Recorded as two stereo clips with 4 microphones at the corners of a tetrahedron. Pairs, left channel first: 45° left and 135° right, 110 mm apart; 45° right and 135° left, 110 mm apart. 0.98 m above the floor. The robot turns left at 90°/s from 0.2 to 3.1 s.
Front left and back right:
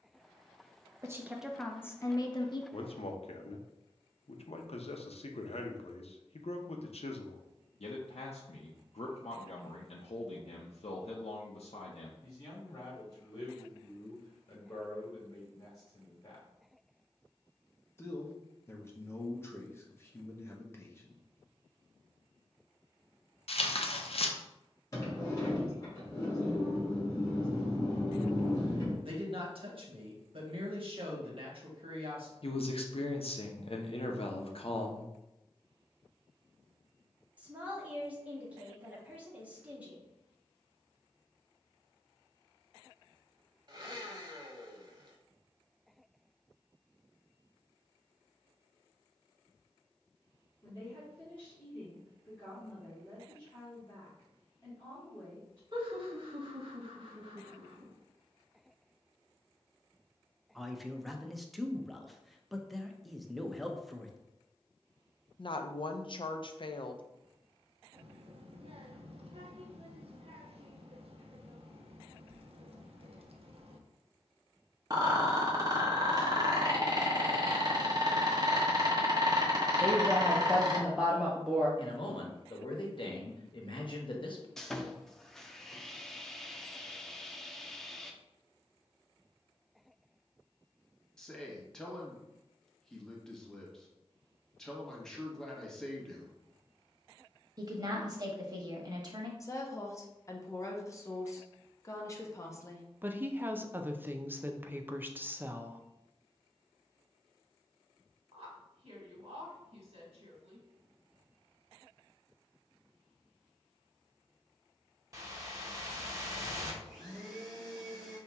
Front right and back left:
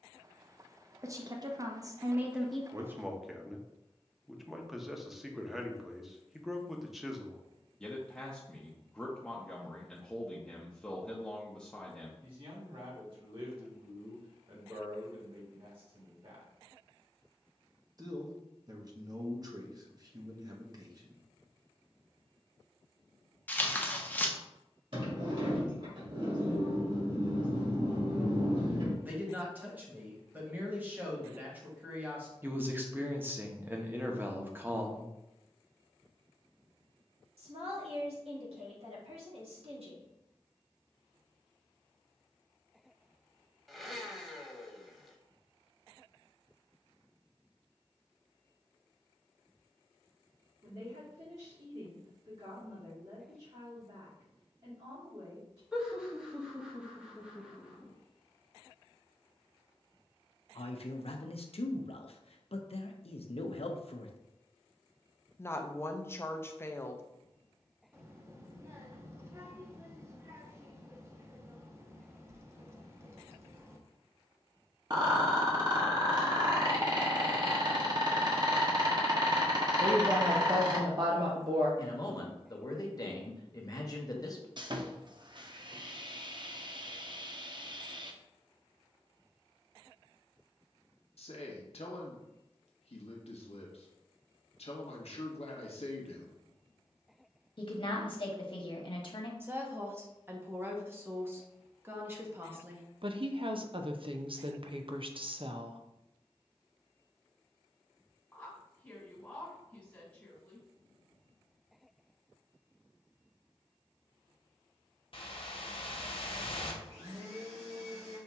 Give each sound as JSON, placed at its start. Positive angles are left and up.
{"t": 1.0, "sound": "a woman speaking", "azimuth_deg": 180, "distance_m": 0.7}
{"t": 2.7, "sound": "a man speaking", "azimuth_deg": 80, "distance_m": 0.7}
{"t": 7.8, "sound": "a man speaking", "azimuth_deg": 35, "distance_m": 0.6}
{"t": 12.2, "sound": "a man speaking", "azimuth_deg": 100, "distance_m": 1.5}
{"t": 18.0, "sound": "a man speaking", "azimuth_deg": 105, "distance_m": 0.9}
{"t": 23.5, "sound": "tearing paper", "azimuth_deg": 25, "distance_m": 0.6}
{"t": 24.9, "sound": "a sliding door", "azimuth_deg": 105, "distance_m": 2.0}
{"t": 29.0, "sound": "a man speaking", "azimuth_deg": -155, "distance_m": 1.5}
{"t": 32.4, "sound": "a man speaking", "azimuth_deg": 65, "distance_m": 0.8}
{"t": 37.4, "sound": "a woman speaking", "azimuth_deg": 150, "distance_m": 1.8}
{"t": 43.7, "sound": "a blender", "azimuth_deg": -135, "distance_m": 1.0}
{"t": 50.6, "sound": "a woman speaking", "azimuth_deg": 120, "distance_m": 2.0}
{"t": 55.7, "sound": "laughter", "azimuth_deg": -145, "distance_m": 1.2}
{"t": 60.5, "sound": "a man speaking", "azimuth_deg": -45, "distance_m": 0.7}
{"t": 65.4, "sound": "a woman speaking", "azimuth_deg": 15, "distance_m": 0.5}
{"t": 67.9, "sound": "a child speaking", "azimuth_deg": -160, "distance_m": 1.0}
{"t": 74.9, "sound": "a rattle", "azimuth_deg": 180, "distance_m": 1.2}
{"t": 79.8, "sound": "a woman speaking", "azimuth_deg": 145, "distance_m": 0.8}
{"t": 81.8, "sound": "a man speaking", "azimuth_deg": 5, "distance_m": 1.0}
{"t": 84.6, "sound": "sawing", "azimuth_deg": 130, "distance_m": 0.5}
{"t": 91.2, "sound": "a man speaking", "azimuth_deg": -40, "distance_m": 1.2}
{"t": 97.6, "sound": "a woman speaking", "azimuth_deg": -85, "distance_m": 1.2}
{"t": 99.4, "sound": "a woman speaking", "azimuth_deg": 85, "distance_m": 0.9}
{"t": 103.0, "sound": "a woman speaking", "azimuth_deg": 155, "distance_m": 0.5}
{"t": 108.3, "sound": "a woman speaking", "azimuth_deg": -115, "distance_m": 1.7}
{"t": 115.1, "sound": "a whoosh", "azimuth_deg": -80, "distance_m": 0.9}
{"t": 116.8, "sound": "a blender", "azimuth_deg": 135, "distance_m": 1.8}